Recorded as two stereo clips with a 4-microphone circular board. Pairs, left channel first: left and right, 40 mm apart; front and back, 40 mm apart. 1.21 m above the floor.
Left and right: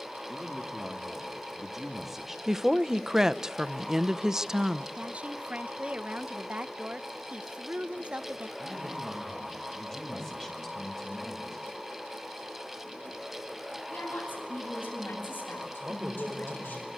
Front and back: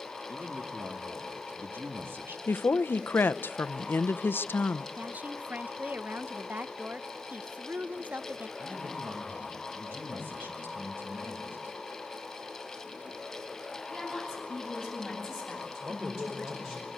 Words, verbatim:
Before he crept from the end of his tongue, dashing frantically around to the back door, he threw himself against the door. And what's evil as we might suspect?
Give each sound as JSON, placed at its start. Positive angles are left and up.
{"t": 0.3, "sound": "a man speaking", "azimuth_deg": -175, "distance_m": 2.0}
{"t": 2.5, "sound": "a woman speaking", "azimuth_deg": -15, "distance_m": 0.6}
{"t": 5.0, "sound": "a woman speaking", "azimuth_deg": -145, "distance_m": 0.6}
{"t": 8.6, "sound": "a man speaking", "azimuth_deg": 165, "distance_m": 6.5}
{"t": 13.9, "sound": "a woman speaking", "azimuth_deg": 95, "distance_m": 9.5}
{"t": 15.8, "sound": "a man speaking", "azimuth_deg": -145, "distance_m": 3.5}